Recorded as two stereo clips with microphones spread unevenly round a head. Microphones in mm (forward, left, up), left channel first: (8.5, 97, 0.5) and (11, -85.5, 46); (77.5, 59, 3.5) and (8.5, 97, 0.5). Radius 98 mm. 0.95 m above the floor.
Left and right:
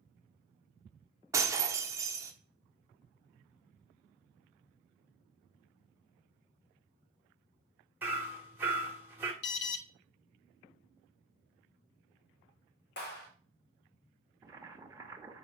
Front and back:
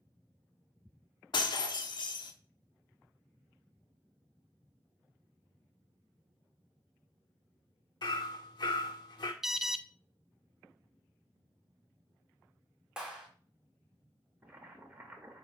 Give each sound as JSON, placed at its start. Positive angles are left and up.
{"t": 1.3, "sound": "breaking glass", "azimuth_deg": -20, "distance_m": 0.9}
{"t": 8.0, "sound": "hammering", "azimuth_deg": -10, "distance_m": 1.2}
{"t": 9.4, "sound": "an alarm", "azimuth_deg": 65, "distance_m": 0.8}
{"t": 13.0, "sound": "a clap", "azimuth_deg": 70, "distance_m": 3.0}
{"t": 14.4, "sound": "boiling", "azimuth_deg": -135, "distance_m": 0.7}